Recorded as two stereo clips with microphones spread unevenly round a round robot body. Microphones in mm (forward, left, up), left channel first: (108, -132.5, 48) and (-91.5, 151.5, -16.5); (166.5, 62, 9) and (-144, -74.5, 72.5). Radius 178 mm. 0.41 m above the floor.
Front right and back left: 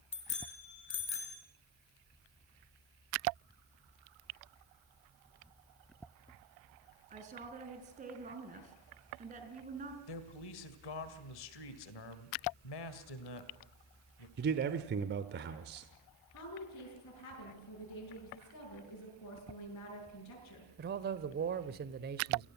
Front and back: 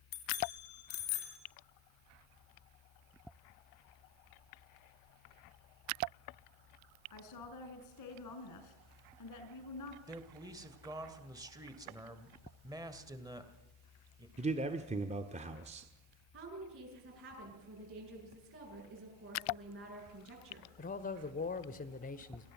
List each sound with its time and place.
0.1 s a bicycle bell: 25° left, 2.5 m; by 1.4 s 5° right, 3.5 m
7.1 s a woman speaking: 55° left, 4 m
10.1 s a man speaking: 70° right, 2 m
14.4 s a man speaking: 130° left, 1.1 m
16.3 s a woman speaking: 100° right, 8 m
20.8 s a man speaking: 75° left, 1.2 m